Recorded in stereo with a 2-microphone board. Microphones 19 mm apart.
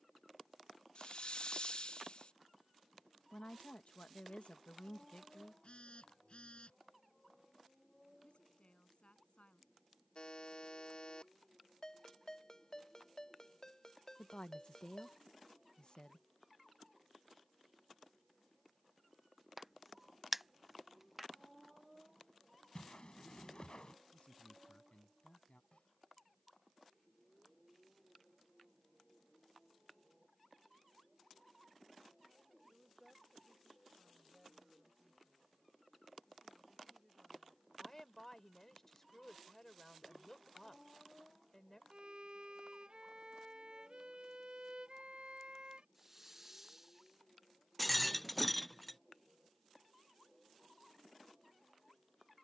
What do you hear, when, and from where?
0.9 s a hiss: 60° left (ahead or behind)
3.3 s a woman speaking: 80° left
5.6 s a phone buzzing: 65° left (ahead or behind)
8.2 s a woman speaking: 65° left (ahead or behind)
10.2 s a buzzer: 55° left (ahead or behind)
11.8 s a ringtone: 30° left (ahead or behind)
14.2 s a woman speaking: 50° left (ahead or behind)
19.6 s a crack: 10° right (ahead or behind)
22.8 s a whoosh: 50° left (ahead or behind)
24.1 s a man speaking: 75° left (ahead or behind)
25.7 s a snare drum: 75° left (ahead or behind)
32.7 s a woman speaking: 35° right (ahead or behind)
37.8 s a woman speaking: 20° left (ahead or behind)
41.9 s a violin: 55° right (ahead or behind)
46.0 s a hiss: 15° right (ahead or behind)
47.8 s a rattle: 5° left (ahead or behind)